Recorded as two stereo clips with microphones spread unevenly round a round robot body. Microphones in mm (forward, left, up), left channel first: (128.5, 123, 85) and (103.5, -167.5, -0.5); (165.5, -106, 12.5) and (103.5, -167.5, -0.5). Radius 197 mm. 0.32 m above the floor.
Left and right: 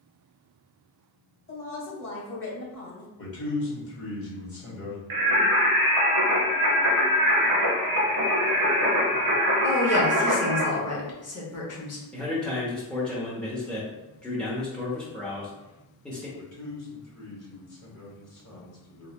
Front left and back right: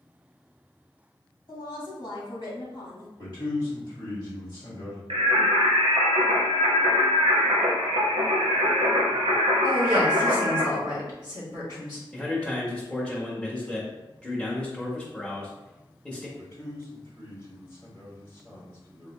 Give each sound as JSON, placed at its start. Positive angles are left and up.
{"t": 1.5, "sound": "a woman speaking", "azimuth_deg": 30, "distance_m": 1.9}
{"t": 3.2, "sound": "a man speaking", "azimuth_deg": 50, "distance_m": 1.7}
{"t": 5.1, "sound": "singing", "azimuth_deg": -135, "distance_m": 0.6}
{"t": 9.6, "sound": "a woman speaking", "azimuth_deg": 65, "distance_m": 1.3}
{"t": 12.1, "sound": "a man speaking", "azimuth_deg": -35, "distance_m": 0.9}
{"t": 16.4, "sound": "a man speaking", "azimuth_deg": 60, "distance_m": 1.4}